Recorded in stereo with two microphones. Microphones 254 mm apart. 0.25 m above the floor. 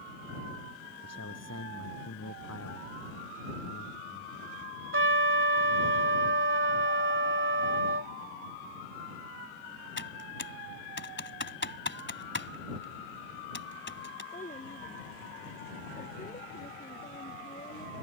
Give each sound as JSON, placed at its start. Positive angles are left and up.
{"t": 1.0, "sound": "a man speaking", "side_deg": 85}
{"t": 4.9, "sound": "a trumpet", "side_deg": -50}
{"t": 10.0, "sound": "typing on a keyboard", "side_deg": 45}
{"t": 14.3, "sound": "a child speaking", "side_deg": 30}